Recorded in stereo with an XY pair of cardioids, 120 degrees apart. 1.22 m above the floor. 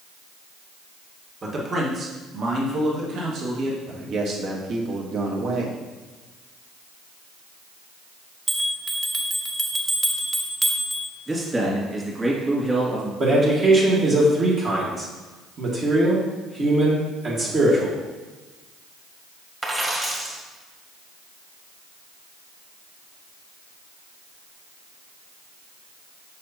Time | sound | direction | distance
1.4 | a man speaking | 30° right | 1.5 m
3.9 | a man speaking | 60° right | 1.4 m
8.5 | a bell | 20° right | 0.9 m
11.3 | a man speaking | 20° right | 2.5 m
13.2 | a man speaking | 40° right | 1.6 m
19.6 | a dropped coin | 25° right | 1.8 m